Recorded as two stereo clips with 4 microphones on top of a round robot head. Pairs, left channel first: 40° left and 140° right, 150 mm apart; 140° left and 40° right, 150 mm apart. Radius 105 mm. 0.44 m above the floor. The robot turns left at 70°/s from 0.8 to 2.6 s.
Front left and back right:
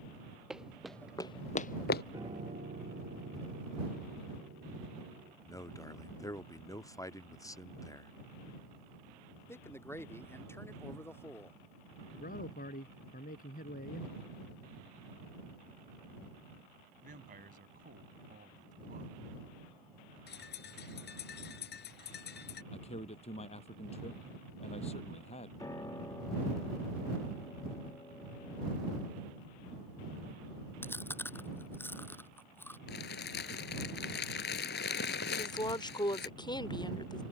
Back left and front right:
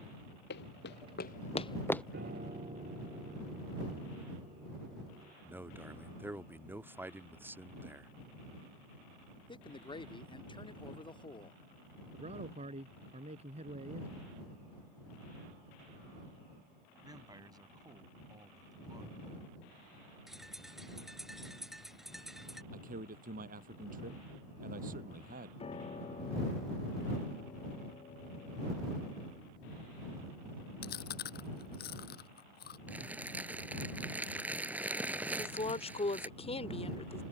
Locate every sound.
0.5 s running footsteps: 135° left; by 2.0 s 55° left
2.1 s a piano: 65° right; by 5.3 s 100° right
5.5 s a man speaking: 15° left
9.5 s a man speaking: 105° left
12.1 s a man speaking: 10° left
17.0 s a man speaking: 105° right
20.3 s a bird: 45° left
22.7 s a man speaking: 10° right
25.6 s a piano: 100° left
30.8 s chewing: 120° left
32.9 s crumpling: 40° left
35.3 s a woman speaking: 95° left